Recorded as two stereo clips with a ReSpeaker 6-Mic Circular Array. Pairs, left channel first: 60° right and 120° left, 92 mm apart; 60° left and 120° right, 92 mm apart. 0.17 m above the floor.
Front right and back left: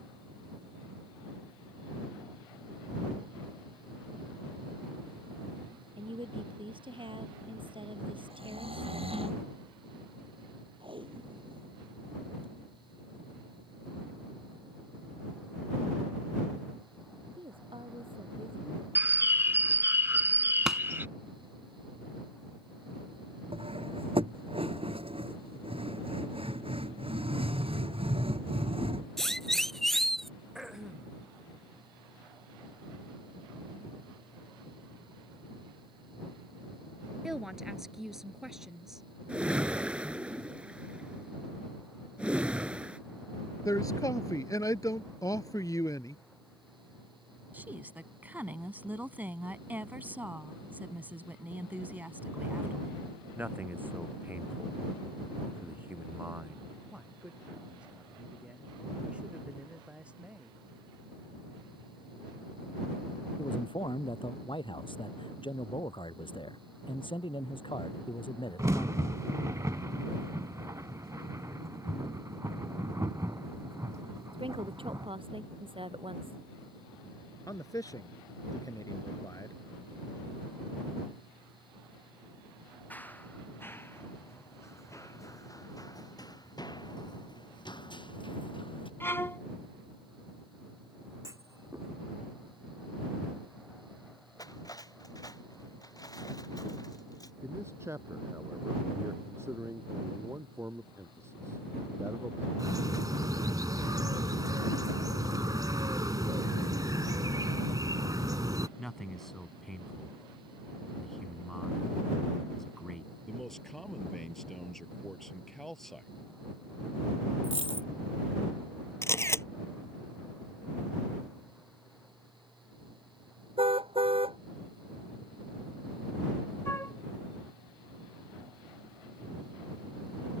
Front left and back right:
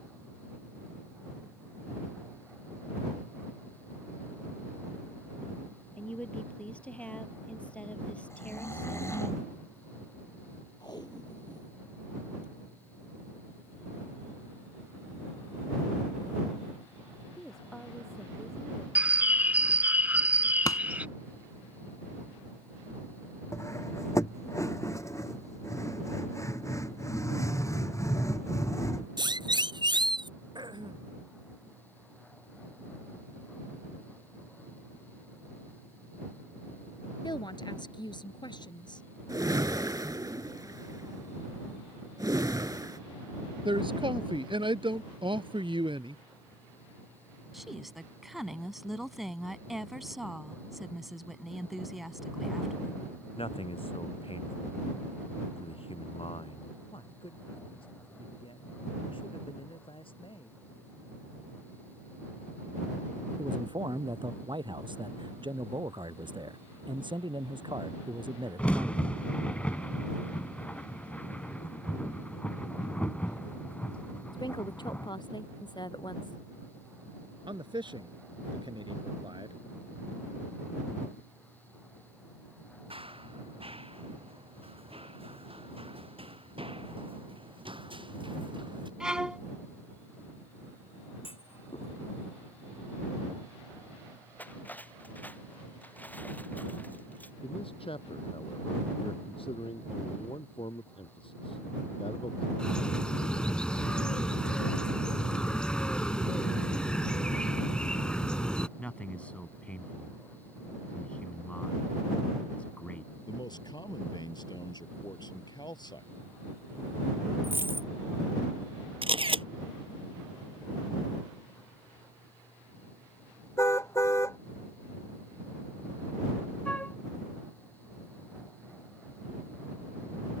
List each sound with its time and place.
6.0 s a woman speaking: 135° left
8.3 s snoring: 120° left
10.8 s tape being pulled: 100° left
17.4 s a woman speaking: 145° left
18.9 s a bird: 175° left
20.6 s a pop: 35° left
23.5 s cutlery clinking: 115° left
29.2 s a siren: 145° right; by 30.3 s 150° right
30.6 s throat clearing: 155° right
37.2 s a woman speaking: 35° left
39.3 s a whoosh: 165° right
43.6 s a man speaking: 110° right
47.5 s a woman speaking: 155° left
53.4 s a man speaking: 50° left
56.9 s a man speaking: 40° left
63.4 s a man speaking: 90° right
68.6 s a crack: 125° left
74.3 s a woman speaking: 95° left
77.5 s a man speaking: 105° right
82.9 s running footsteps: 135° right; by 88.9 s 90° right
89.0 s a violin: 50° right
91.2 s a clunk: 60° left
94.4 s cutlery clinking: 10° right
97.4 s a man speaking: 55° left
102.6 s a bird: 135° left
108.8 s a man speaking: 20° left
113.3 s a man speaking: 25° left
117.4 s a dropped coin: 55° right
119.0 s a camera shutter: 120° right
123.6 s a car horn: 120° left
126.7 s a flute: 10° right